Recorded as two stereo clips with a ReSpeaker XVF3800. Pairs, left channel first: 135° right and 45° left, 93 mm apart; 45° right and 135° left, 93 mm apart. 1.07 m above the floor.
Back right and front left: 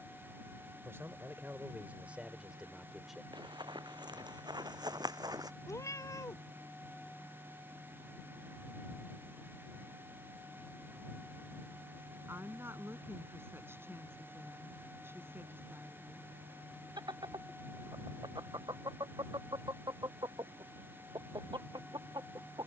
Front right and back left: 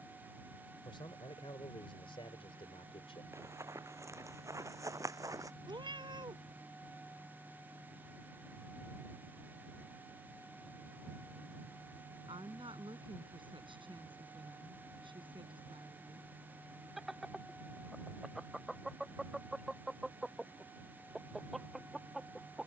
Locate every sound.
0.8 s a man speaking: 20° right; by 3.2 s 45° right
3.3 s running footsteps: 75° left; by 5.5 s 85° left
5.7 s a cat meowing: 170° left
12.3 s a woman speaking: 110° left
17.0 s laughter: 50° left